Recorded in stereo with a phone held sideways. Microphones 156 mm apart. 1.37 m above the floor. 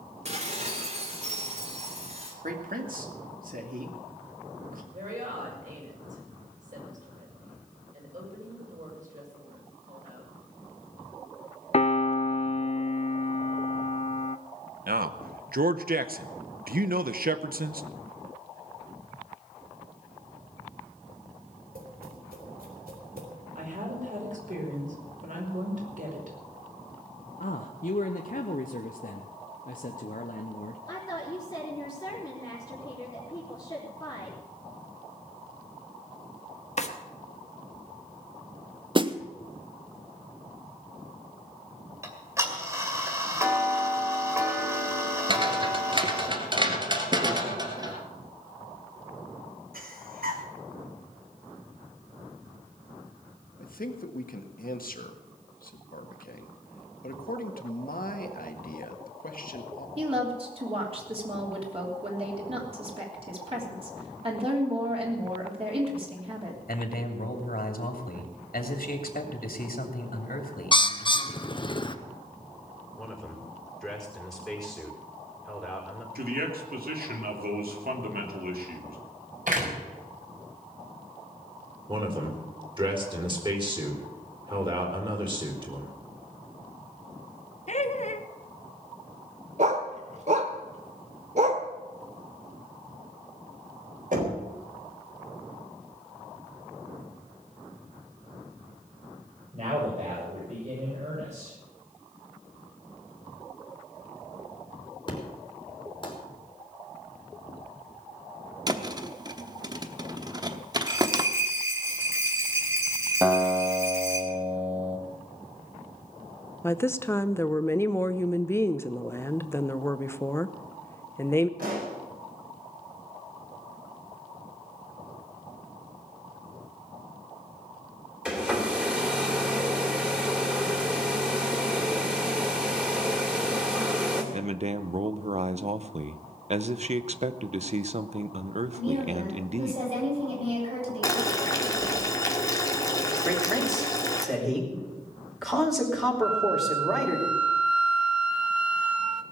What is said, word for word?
"Great Prince," said he. "Very odd, ain't it?" said Mister Red, and opening the door of his dressing room, called out, "Now, George Jackson, do you know the Shepherdsons?" "I haven't had experience, but I'm going to get it." "Ah, you were in the cavalry service then," I said to our landlord. "I thought you said in your sermon, Master Peter, that people shouldn't fight." "I think that we can answer," said Barbicane. "But according to my idea, the question..." He loved to watch the small wood folk when they did not suspect his presence, and learn more and more of their interesting habits. And Madame rolled her eyes awfully, as if she expected to see something unearthly. One of them, dressed in a spacesuit, held out on the... "To the exposition of those fundamental issues." One of them, dressed in a spacesuit, held out another suit to him. Now the battle would begin in earnest. By this time, there were many more human beings in the land than there were before, and they... And Madame rolled her eyes awfully, as if she expected to see something unearthly, Neither and indeed... "Who says anything it may occur to the..." "Great Prince," said he, "cause a copper horse and rider..."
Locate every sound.
0.2 s dishes clattering: 45° right (ahead or behind), 4 m
2.4 s a man speaking: 65° right (ahead or behind), 2.5 m
4.9 s a woman speaking: 55° right (ahead or behind), 6.5 m
11.7 s a piano: 45° left (ahead or behind), 0.5 m
14.9 s a man speaking: 80° right, 0.8 m
21.8 s tapping: 80° right, 3 m
23.6 s a woman speaking: 60° right (ahead or behind), 5 m
27.4 s a man speaking: 65° left (ahead or behind), 0.9 m
30.9 s a woman speaking: 25° left (ahead or behind), 3.5 m
36.8 s a drawer: 50° left (ahead or behind), 1.4 m
39.0 s a snare drum: 35° right (ahead or behind), 0.7 m
42.0 s ticking: 20° right (ahead or behind), 2 m
45.3 s footsteps: 30° right (ahead or behind), 1.5 m; by 47.9 s 25° right (ahead or behind), 2.0 m
49.7 s breathing: 70° right (ahead or behind), 3 m
53.6 s a man speaking: 75° left (ahead or behind), 1.6 m
60.0 s a woman speaking: 40° right (ahead or behind), 3 m
66.7 s a man speaking: 75° left (ahead or behind), 2.5 m
70.7 s a bird: 30° left (ahead or behind), 0.8 m
73.0 s a man speaking: 5° left (ahead or behind), 5 m
76.2 s a man speaking: 85° right, 2.5 m
79.5 s a door slam: 60° right (ahead or behind), 4.5 m
81.9 s a man speaking: 35° right (ahead or behind), 3.5 m
87.7 s laughter: 50° left (ahead or behind), 1.2 m
89.6 s a dog barking: 50° right (ahead or behind), 1.4 m
94.1 s knocking: 65° right (ahead or behind), 4.5 m
99.5 s a man speaking: 50° right (ahead or behind), 7 m
105.1 s an explosion: 30° left (ahead or behind), 3.5 m
108.7 s a thud: 25° right (ahead or behind), 1.0 m
110.9 s a bell: 15° right (ahead or behind), 3 m
113.2 s a guitar: 10° right (ahead or behind), 1.4 m
116.6 s a woman speaking: 15° left (ahead or behind), 0.7 m
121.6 s a pop: 70° right (ahead or behind), 10 m
128.2 s a hair dryer: 10° right (ahead or behind), 2.5 m
134.3 s a man speaking: 50° right (ahead or behind), 0.7 m
138.7 s a woman speaking: 45° right (ahead or behind), 7.5 m
141.0 s boiling: 25° left (ahead or behind), 1.5 m
143.2 s a man speaking: centre (ahead or behind), 4.5 m
146.2 s a flute: 10° right (ahead or behind), 1.0 m